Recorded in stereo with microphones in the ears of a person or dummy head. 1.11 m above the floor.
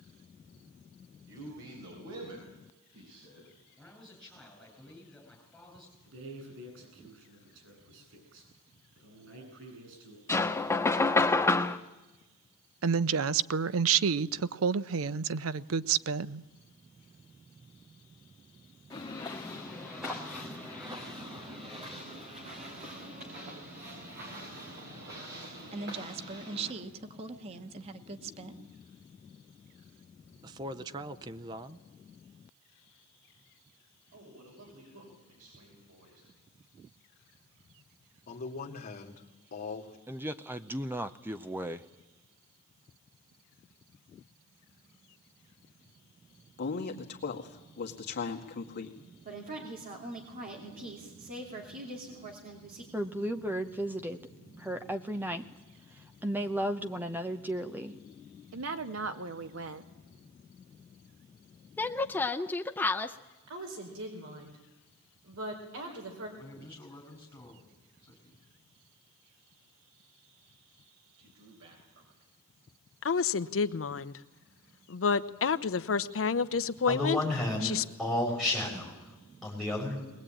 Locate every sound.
1.3 s a man speaking: 60° right (ahead or behind), 4.5 m; by 3.5 s 70° right (ahead or behind), 7 m
3.8 s a man speaking: 5° left (ahead or behind), 8.5 m
6.0 s a man speaking: 75° right (ahead or behind), 9.5 m
10.3 s knocking: 20° left (ahead or behind), 0.9 m
12.8 s a woman speaking: 75° right (ahead or behind), 0.6 m
18.9 s footsteps: 20° left (ahead or behind), 3.5 m; by 26.7 s 60° right (ahead or behind), 7.5 m
25.7 s a woman speaking: 35° right (ahead or behind), 1.1 m
30.4 s a man speaking: 25° right (ahead or behind), 0.6 m
34.1 s a man speaking: 85° right, 6 m
38.3 s a man speaking: 50° left (ahead or behind), 2.5 m
40.1 s a man speaking: 10° right (ahead or behind), 0.6 m
46.6 s a man speaking: 55° left (ahead or behind), 2.0 m
49.2 s a woman speaking: 40° right (ahead or behind), 3 m
52.9 s a woman speaking: 10° right (ahead or behind), 0.8 m
58.5 s a woman speaking: 75° right (ahead or behind), 1.5 m
61.8 s a woman speaking: 10° left (ahead or behind), 0.6 m
63.5 s a woman speaking: 75° right (ahead or behind), 4.5 m
66.4 s a man speaking: 15° left (ahead or behind), 5 m
71.2 s a man speaking: 70° right (ahead or behind), 5.5 m
73.0 s a woman speaking: 65° left (ahead or behind), 0.8 m
76.9 s a man speaking: centre (ahead or behind), 6.5 m